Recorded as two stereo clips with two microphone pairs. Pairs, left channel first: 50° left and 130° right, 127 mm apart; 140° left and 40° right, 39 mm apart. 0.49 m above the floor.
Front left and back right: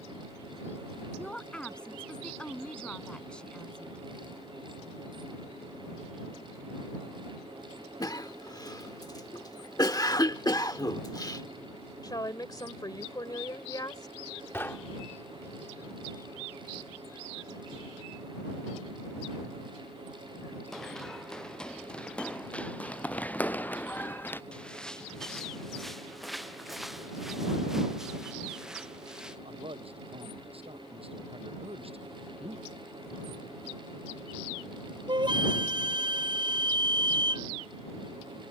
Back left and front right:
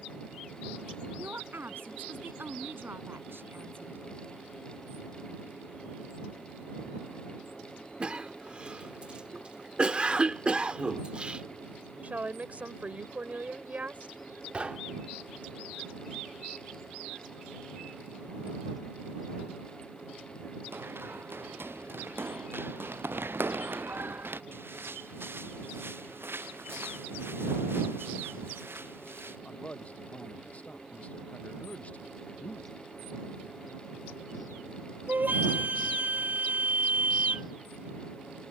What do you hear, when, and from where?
1.2 s a woman speaking: 30° right
8.0 s a cough: 10° left
12.0 s a woman speaking: straight ahead
14.5 s knocking: 10° right
20.7 s running footsteps: 35° right; by 24.4 s 25° right
24.5 s footsteps: 30° right; by 29.4 s 45° right
29.4 s a man speaking: 165° right
35.1 s a flute: 80° right